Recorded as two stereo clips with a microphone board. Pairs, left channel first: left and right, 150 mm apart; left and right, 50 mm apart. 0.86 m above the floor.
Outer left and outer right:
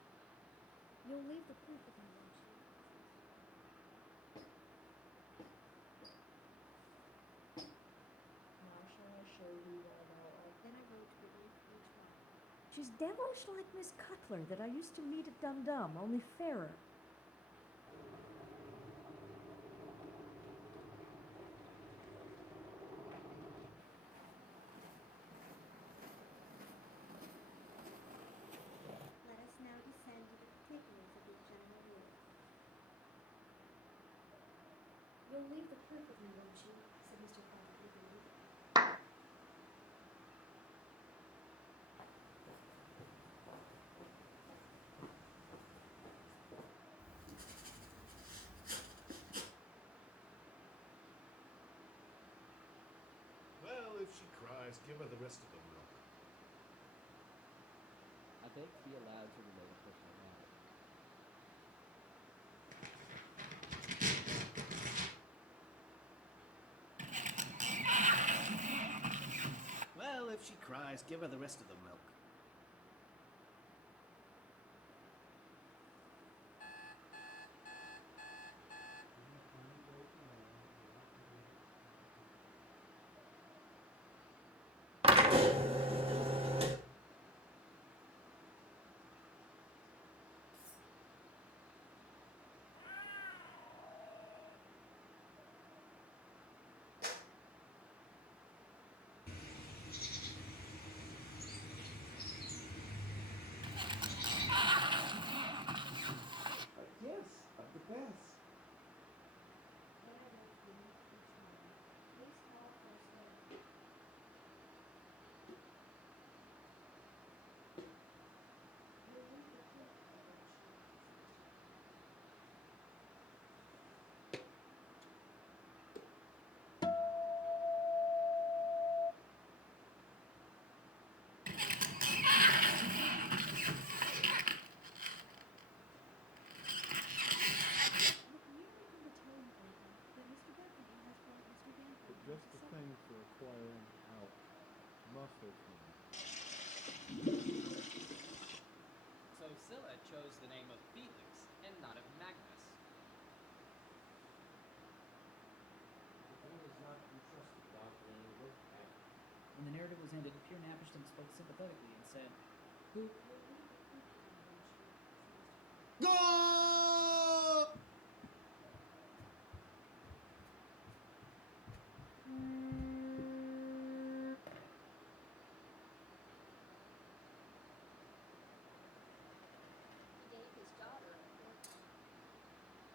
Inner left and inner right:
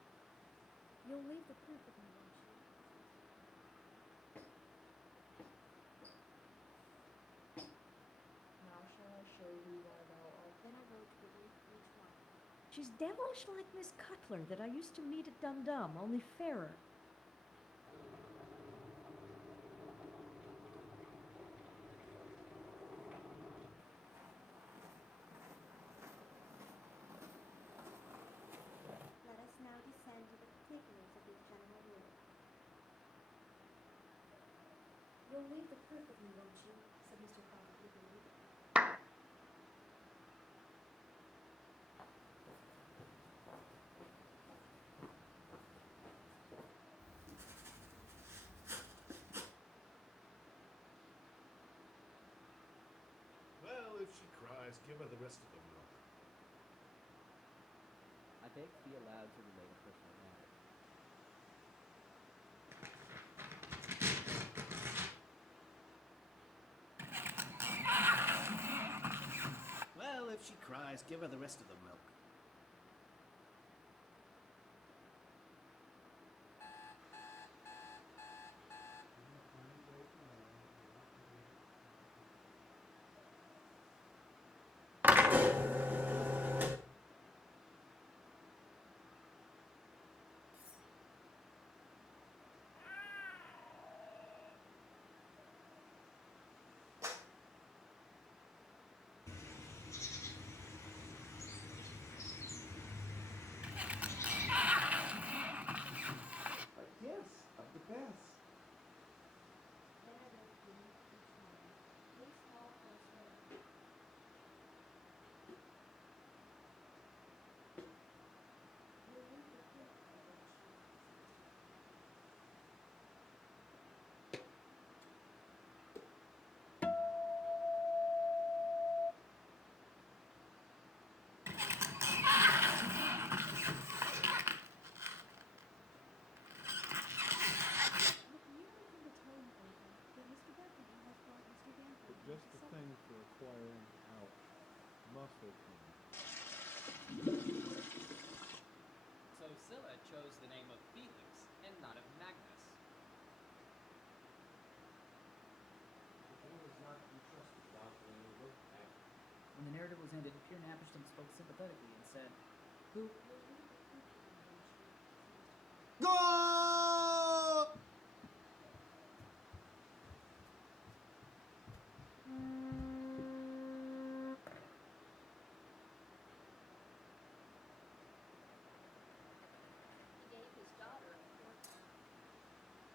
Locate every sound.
1.0 s a woman speaking: 35° left (ahead or behind), 0.6 m; by 4.1 s 25° left (ahead or behind), 3.5 m
4.3 s a squeak: 25° left (ahead or behind), 9.5 m
8.6 s a woman speaking: 55° left (ahead or behind), 1.5 m
10.6 s a woman speaking: 65° left (ahead or behind), 1.5 m
12.7 s a woman speaking: 15° left (ahead or behind), 0.8 m
17.9 s boiling: 20° right (ahead or behind), 9 m
23.8 s footsteps: 55° right (ahead or behind), 4 m; by 29.1 s 35° right (ahead or behind), 1.4 m
29.2 s a woman speaking: 80° left, 2.0 m
35.3 s a woman speaking: 70° right (ahead or behind), 4 m
38.8 s a clap: 25° right (ahead or behind), 0.8 m
42.0 s footsteps: 35° left (ahead or behind), 5.5 m; by 46.7 s 20° left (ahead or behind), 8 m
47.0 s writing: 65° right (ahead or behind), 3 m
53.6 s a man speaking: 5° right (ahead or behind), 3 m
58.4 s a man speaking: 35° right (ahead or behind), 0.7 m
62.7 s tearing paper: 55° right (ahead or behind), 2.0 m
67.0 s a sliding door: 50° right (ahead or behind), 0.6 m
70.0 s a man speaking: centre (ahead or behind), 1.4 m
76.6 s an alarm clock: 55° left (ahead or behind), 1.0 m
79.1 s a man speaking: 10° left (ahead or behind), 6 m
85.0 s a drill: 40° right (ahead or behind), 1.9 m
90.5 s cutlery clinking: 30° right (ahead or behind), 5 m
92.7 s a cat meowing: 30° left (ahead or behind), 1.1 m
97.0 s a clap: 80° right, 3 m
99.3 s a bird: 80° left, 4.5 m
103.6 s a sliding door: 30° right (ahead or behind), 0.6 m
106.8 s a woman speaking: 30° right (ahead or behind), 1.8 m
110.0 s a woman speaking: 55° left (ahead or behind), 6.5 m
113.5 s footsteps: 40° left (ahead or behind), 6 m; by 117.9 s 30° left (ahead or behind), 3.5 m
119.0 s a woman speaking: 65° right (ahead or behind), 3.5 m
124.3 s footsteps: centre (ahead or behind), 0.9 m; by 126.1 s 60° left (ahead or behind), 1.8 m
126.8 s a guitar: 25° left (ahead or behind), 0.5 m
131.5 s a sliding door: 60° right (ahead or behind), 0.8 m
138.2 s a woman speaking: 70° right (ahead or behind), 1.9 m
142.1 s a man speaking: 15° left (ahead or behind), 0.6 m
146.1 s a toilet flushing: 50° left (ahead or behind), 0.9 m
149.3 s a man speaking: centre (ahead or behind), 2 m
156.2 s a man speaking: 25° left (ahead or behind), 3 m
159.5 s a man speaking: 50° left (ahead or behind), 1.3 m
163.2 s a woman speaking: 15° right (ahead or behind), 7 m
166.0 s a shout: 65° right (ahead or behind), 0.9 m
167.8 s a cupboard door: 80° left, 0.8 m
172.2 s a flute: 65° left (ahead or behind), 0.6 m
174.5 s a dropped coin: 50° left (ahead or behind), 1.6 m
180.2 s a woman speaking: 25° left (ahead or behind), 2 m
181.6 s a clink: 90° right, 4 m